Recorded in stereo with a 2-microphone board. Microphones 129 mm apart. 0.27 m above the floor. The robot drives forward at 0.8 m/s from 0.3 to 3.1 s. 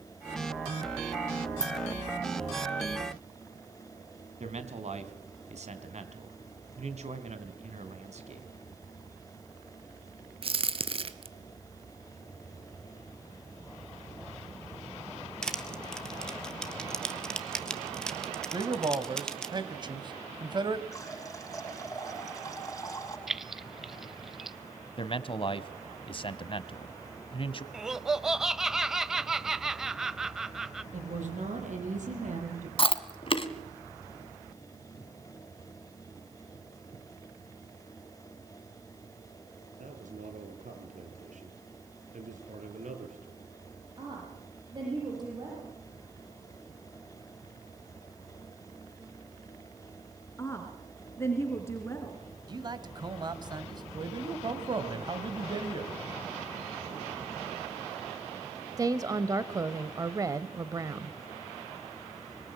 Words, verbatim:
Their mental life is sentimental, an enjoyment of an inner landscape. Three revolvers, handkerchiefs, Confederate... Their mental life is sentimental, an enjoy... It was not an easy matter to... That was not all the cotton plantation. It was part of another story. Ah, then he will do well. Ah, then he will do well. Do you like to comb up Sundays? Where did you come from and how did you get here? Stains on dark clothing are red or brown.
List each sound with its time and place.
1.6 s a dropped coin: 30° left (ahead or behind), 2.5 m
4.4 s a man speaking: 60° right (ahead or behind), 3 m
10.4 s a crack: 45° right (ahead or behind), 1.4 m
15.4 s crushing: 5° left (ahead or behind), 2 m
18.5 s a man speaking: 35° right (ahead or behind), 1.8 m
20.9 s a running tap: 25° left (ahead or behind), 7.5 m
23.3 s keys jangling: centre (ahead or behind), 0.7 m
25.0 s a man speaking: 45° left (ahead or behind), 1.4 m
27.7 s laughter: 5° right (ahead or behind), 0.9 m
30.9 s a woman speaking: 70° right (ahead or behind), 8 m
32.8 s chewing: 45° left (ahead or behind), 1.5 m
39.7 s a man speaking: 75° right (ahead or behind), 5.5 m
44.0 s a woman speaking: 35° right (ahead or behind), 9 m
50.4 s a woman speaking: 20° left (ahead or behind), 3 m
52.5 s a man speaking: 35° right (ahead or behind), 2 m
53.9 s a man speaking: 35° right (ahead or behind), 2.0 m
58.8 s a woman speaking: 25° right (ahead or behind), 0.9 m